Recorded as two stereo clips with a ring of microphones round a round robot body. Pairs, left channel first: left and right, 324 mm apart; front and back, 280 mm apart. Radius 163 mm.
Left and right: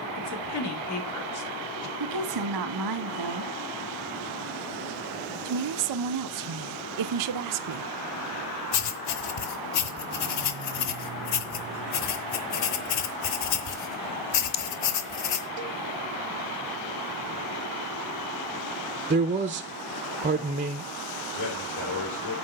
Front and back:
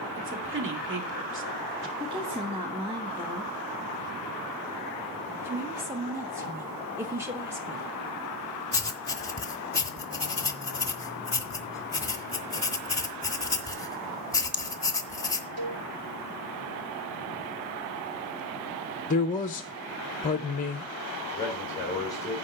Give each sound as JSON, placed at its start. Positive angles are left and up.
{"t": 0.2, "sound": "a woman speaking", "azimuth_deg": 130, "distance_m": 2.0}
{"t": 2.0, "sound": "a woman speaking", "azimuth_deg": -105, "distance_m": 1.8}
{"t": 5.5, "sound": "a woman speaking", "azimuth_deg": -100, "distance_m": 0.5}
{"t": 8.7, "sound": "writing", "azimuth_deg": 75, "distance_m": 0.8}
{"t": 15.6, "sound": "a cowbell", "azimuth_deg": -130, "distance_m": 0.9}
{"t": 19.1, "sound": "a man speaking", "azimuth_deg": -40, "distance_m": 0.5}
{"t": 21.3, "sound": "a man speaking", "azimuth_deg": 80, "distance_m": 3.0}